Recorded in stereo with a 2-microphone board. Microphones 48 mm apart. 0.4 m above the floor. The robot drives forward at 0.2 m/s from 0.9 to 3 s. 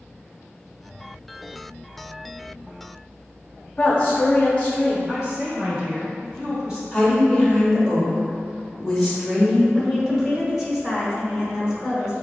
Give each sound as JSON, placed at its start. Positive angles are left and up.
{"t": 3.8, "sound": "a woman speaking", "side_deg": 35, "distance_m": 1.0}
{"t": 5.1, "sound": "a woman speaking", "side_deg": -25, "distance_m": 1.9}
{"t": 6.9, "sound": "a woman speaking", "side_deg": 10, "distance_m": 0.9}
{"t": 9.8, "sound": "a woman speaking", "side_deg": -10, "distance_m": 0.9}